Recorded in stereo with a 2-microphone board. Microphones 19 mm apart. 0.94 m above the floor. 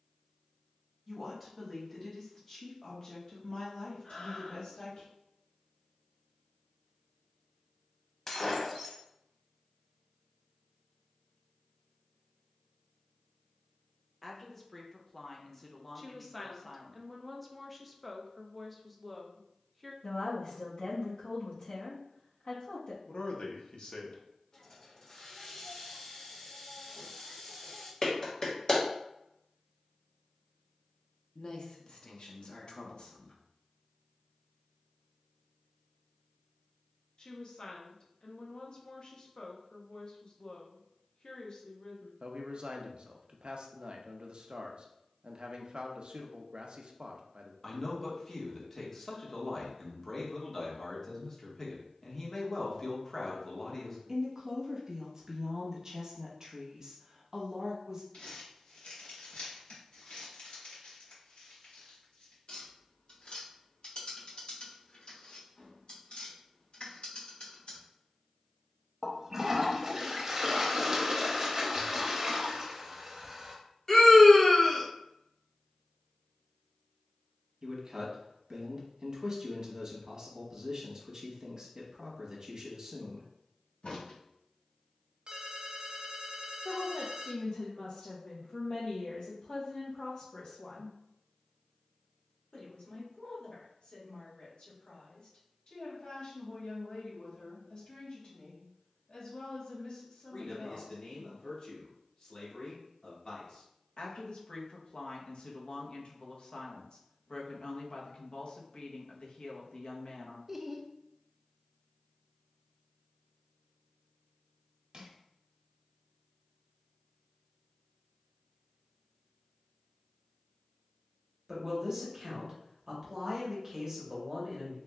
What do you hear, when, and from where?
1.1 s a woman speaking: centre (ahead or behind), 1.6 m; by 5.0 s 65° left (ahead or behind), 1.9 m
4.0 s breathing: 45° left (ahead or behind), 1.9 m
8.3 s breaking glass: 30° left (ahead or behind), 0.8 m
14.2 s a woman speaking: 5° left (ahead or behind), 0.7 m
15.9 s a woman speaking: 5° left (ahead or behind), 0.6 m
20.0 s a woman speaking: 65° left (ahead or behind), 1.2 m
23.1 s a man speaking: 65° left (ahead or behind), 0.9 m
24.5 s a hiss: 35° left (ahead or behind), 1.3 m
28.0 s a clap: 40° left (ahead or behind), 1.2 m
31.4 s a man speaking: 50° left (ahead or behind), 0.8 m
37.2 s a woman speaking: 40° left (ahead or behind), 0.6 m
42.2 s a man speaking: 55° right (ahead or behind), 0.6 m
47.6 s a man speaking: 25° left (ahead or behind), 1.1 m
54.1 s a woman speaking: 25° right (ahead or behind), 1.1 m
58.1 s crumpling: 80° left, 1.6 m
62.5 s tapping: 60° left (ahead or behind), 1.6 m
69.0 s a toilet flushing: 15° right (ahead or behind), 0.8 m
73.9 s a scream: 25° left (ahead or behind), 0.9 m
77.6 s a man speaking: 30° right (ahead or behind), 1.1 m
83.8 s a crack: 85° left, 1.1 m
85.3 s a ringtone: 60° right (ahead or behind), 0.8 m
86.7 s a woman speaking: 60° left (ahead or behind), 0.7 m
92.5 s a woman speaking: 60° left (ahead or behind), 1.6 m
95.7 s a woman speaking: 60° left (ahead or behind), 1.5 m
100.3 s a man speaking: 55° left (ahead or behind), 1.3 m
104.0 s a woman speaking: 55° left (ahead or behind), 0.9 m
110.5 s laughter: 15° right (ahead or behind), 0.6 m
114.9 s crushing: 40° right (ahead or behind), 0.9 m
121.5 s a man speaking: 30° right (ahead or behind), 1.0 m